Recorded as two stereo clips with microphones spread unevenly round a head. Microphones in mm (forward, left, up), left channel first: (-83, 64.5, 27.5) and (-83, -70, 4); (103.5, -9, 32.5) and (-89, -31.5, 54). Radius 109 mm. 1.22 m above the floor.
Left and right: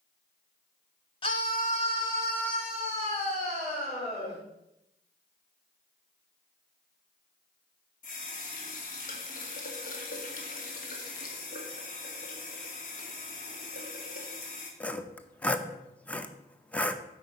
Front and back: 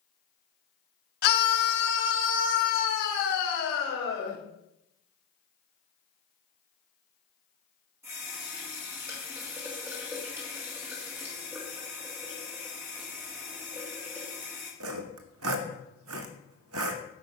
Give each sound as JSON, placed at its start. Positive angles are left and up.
{"t": 1.2, "sound": "a scream", "azimuth_deg": 25, "distance_m": 0.9}
{"t": 8.0, "sound": "a running tap", "azimuth_deg": 105, "distance_m": 1.8}
{"t": 14.8, "sound": "sawing", "azimuth_deg": 165, "distance_m": 0.8}